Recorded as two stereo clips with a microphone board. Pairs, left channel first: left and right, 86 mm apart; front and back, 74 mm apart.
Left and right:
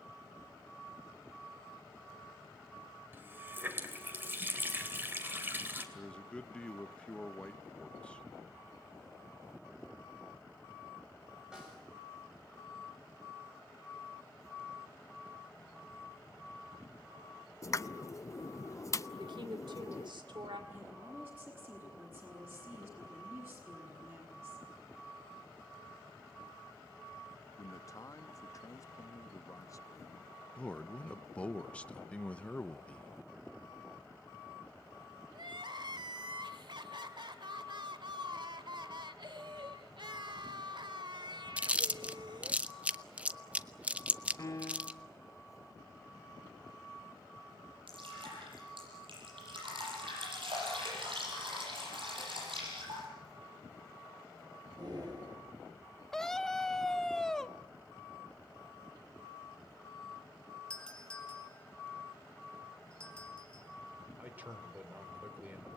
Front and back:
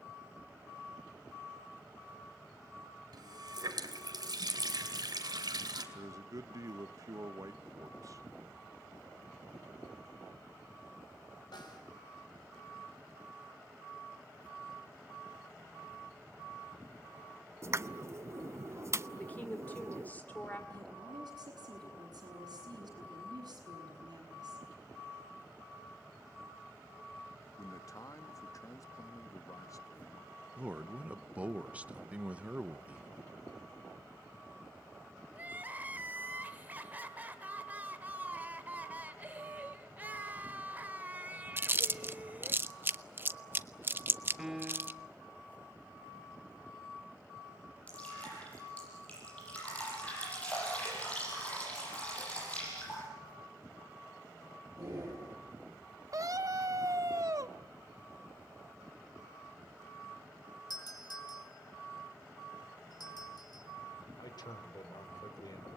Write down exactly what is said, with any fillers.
There is a good deal of pure white quartz. The king of Tunis, Torah, had almost succeeded when someone seized with a new spirit of madness. When the time for transplanting the rice came, Lord, what a bore stopping with her will be. Turned them on quickly and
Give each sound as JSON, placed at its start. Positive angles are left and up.
{"t": 3.1, "sound": "a running tap", "azimuth_deg": -155, "distance_m": 2.5}
{"t": 6.0, "sound": "a man speaking", "azimuth_deg": 165, "distance_m": 0.9}
{"t": 11.5, "sound": "a snare drum", "azimuth_deg": -10, "distance_m": 6.0}
{"t": 17.6, "sound": "a pop", "azimuth_deg": 135, "distance_m": 0.5}
{"t": 19.2, "sound": "a woman speaking", "azimuth_deg": -65, "distance_m": 3.0}
{"t": 20.7, "sound": "a woman speaking", "azimuth_deg": -155, "distance_m": 8.5}
{"t": 27.6, "sound": "a man speaking", "azimuth_deg": 40, "distance_m": 0.8}
{"t": 30.6, "sound": "a man speaking", "azimuth_deg": 140, "distance_m": 0.7}
{"t": 35.3, "sound": "crying", "azimuth_deg": -115, "distance_m": 1.3}
{"t": 41.6, "sound": "chewing", "azimuth_deg": -150, "distance_m": 0.6}
{"t": 44.4, "sound": "a piano", "azimuth_deg": 95, "distance_m": 0.8}
{"t": 47.9, "sound": "dripping", "azimuth_deg": -70, "distance_m": 9.0}
{"t": 54.8, "sound": "breathing", "azimuth_deg": -125, "distance_m": 6.5}
{"t": 56.1, "sound": "a scream", "azimuth_deg": 175, "distance_m": 1.0}
{"t": 60.7, "sound": "a doorbell", "azimuth_deg": 10, "distance_m": 4.0}
{"t": 64.2, "sound": "a man speaking", "azimuth_deg": -20, "distance_m": 3.0}